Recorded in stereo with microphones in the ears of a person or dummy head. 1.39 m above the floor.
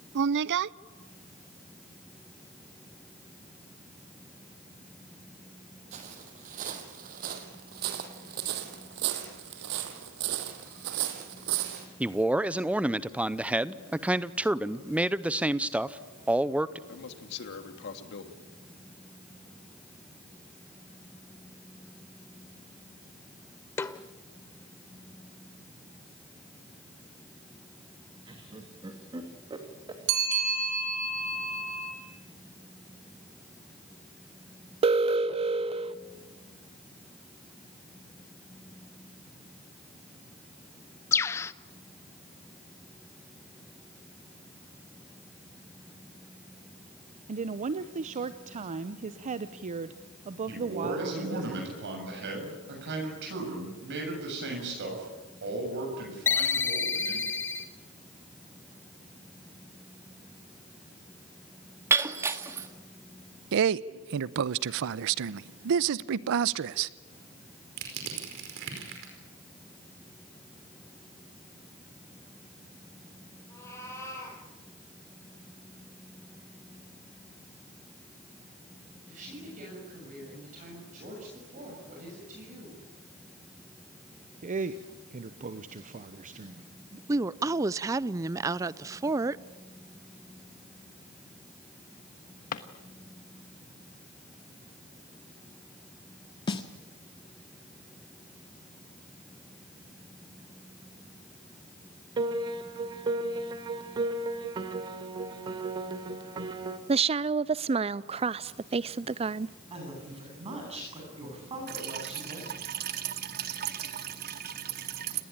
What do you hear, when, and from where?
0.1 s a woman speaking: 60° right (ahead or behind), 0.6 m
5.9 s footsteps: 40° right (ahead or behind), 4 m; by 11.9 s 60° right (ahead or behind), 3.5 m
12.0 s a man speaking: 5° right (ahead or behind), 0.7 m
16.9 s a man speaking: 60° left (ahead or behind), 2.5 m
23.8 s a snare drum: 15° left (ahead or behind), 1.3 m
28.3 s laughter: 25° right (ahead or behind), 2.5 m
30.1 s a bell: 65° right (ahead or behind), 4.5 m
34.8 s an alarm: 30° right (ahead or behind), 0.9 m
41.1 s a bird: 15° left (ahead or behind), 0.7 m
47.3 s a woman speaking: 40° right (ahead or behind), 0.8 m
50.5 s a man speaking: 65° right (ahead or behind), 7.5 m
56.3 s a ringtone: 15° left (ahead or behind), 3 m
61.9 s breaking glass: 15° right (ahead or behind), 1.7 m
63.5 s a man speaking: 65° right (ahead or behind), 0.7 m
67.8 s crushing: 65° right (ahead or behind), 5 m
73.5 s a cat meowing: 15° left (ahead or behind), 6 m
79.1 s a woman speaking: 40° right (ahead or behind), 7 m
84.4 s a man speaking: 40° right (ahead or behind), 0.9 m
87.1 s a woman speaking: 20° right (ahead or behind), 0.5 m
92.5 s a drawer: 45° left (ahead or behind), 1.2 m
96.5 s a snare drum: 25° left (ahead or behind), 1.3 m
102.2 s a piano: 25° right (ahead or behind), 1.5 m
106.9 s a woman speaking: 30° right (ahead or behind), 0.5 m
109.7 s a woman speaking: 30° right (ahead or behind), 9.5 m
111.7 s dripping: 50° right (ahead or behind), 1.0 m